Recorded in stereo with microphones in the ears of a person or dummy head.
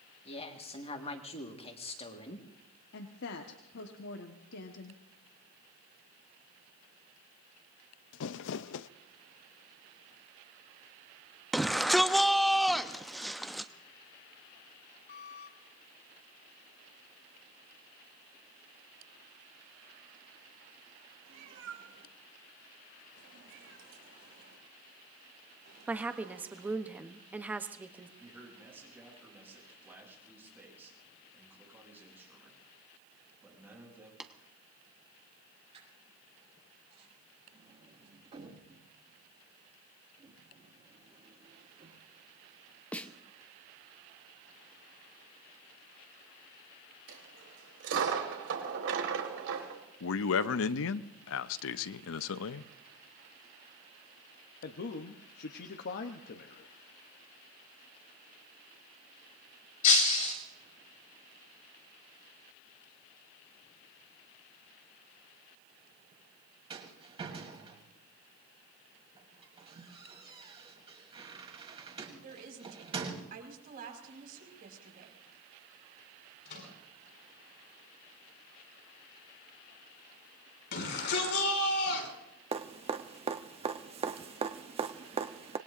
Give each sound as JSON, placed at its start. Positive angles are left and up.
{"t": 0.2, "sound": "a woman speaking", "side_deg": 30, "distance_m": 1.6}
{"t": 2.9, "sound": "a woman speaking", "side_deg": 70, "distance_m": 1.3}
{"t": 8.1, "sound": "crumpling", "side_deg": 70, "distance_m": 0.5}
{"t": 11.5, "sound": "a shout", "side_deg": 0, "distance_m": 0.6}
{"t": 15.1, "sound": "a squeak", "side_deg": 45, "distance_m": 1.1}
{"t": 21.3, "sound": "a cat meowing", "side_deg": -75, "distance_m": 3.5}
{"t": 25.9, "sound": "a woman speaking", "side_deg": -10, "distance_m": 0.8}
{"t": 28.2, "sound": "a man speaking", "side_deg": -10, "distance_m": 8.0}
{"t": 34.2, "sound": "tapping", "side_deg": 0, "distance_m": 1.2}
{"t": 35.7, "sound": "a squeak", "side_deg": -35, "distance_m": 7.0}
{"t": 37.5, "sound": "a sliding door", "side_deg": -35, "distance_m": 2.5}
{"t": 42.9, "sound": "a snare drum", "side_deg": 10, "distance_m": 0.8}
{"t": 47.1, "sound": "a dropped coin", "side_deg": -70, "distance_m": 3.0}
{"t": 50.0, "sound": "a man speaking", "side_deg": 75, "distance_m": 0.7}
{"t": 54.6, "sound": "a man speaking", "side_deg": 55, "distance_m": 0.8}
{"t": 59.8, "sound": "breaking glass", "side_deg": 40, "distance_m": 2.5}
{"t": 66.7, "sound": "a rattle", "side_deg": -30, "distance_m": 2.5}
{"t": 72.2, "sound": "a woman speaking", "side_deg": -50, "distance_m": 5.0}
{"t": 76.5, "sound": "a microwave", "side_deg": 60, "distance_m": 5.0}
{"t": 80.7, "sound": "a shout", "side_deg": 65, "distance_m": 6.5}
{"t": 82.5, "sound": "dripping", "side_deg": -30, "distance_m": 0.7}